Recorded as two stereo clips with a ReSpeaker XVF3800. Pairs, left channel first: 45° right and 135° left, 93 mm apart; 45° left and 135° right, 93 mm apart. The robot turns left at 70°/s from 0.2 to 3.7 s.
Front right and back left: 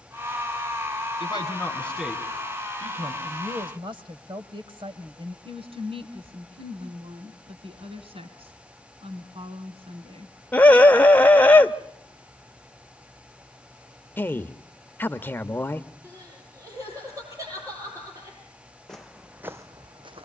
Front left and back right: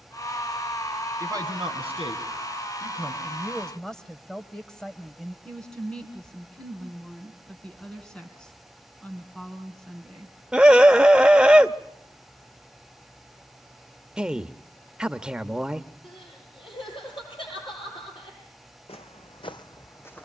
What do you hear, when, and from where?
1.2 s a man speaking: 80° right, 4 m; by 3.1 s 145° left, 4 m
3.2 s a woman speaking: 160° left, 1.6 m; by 5.3 s 125° left, 1.6 m
5.5 s a woman speaking: 125° left, 3.5 m
10.5 s a scream: 70° right, 0.9 m
14.2 s a man speaking: 70° right, 0.9 m
16.0 s crying: 75° left, 8.5 m
18.9 s footsteps: 40° left, 1.2 m; by 20.3 s 120° left, 1.0 m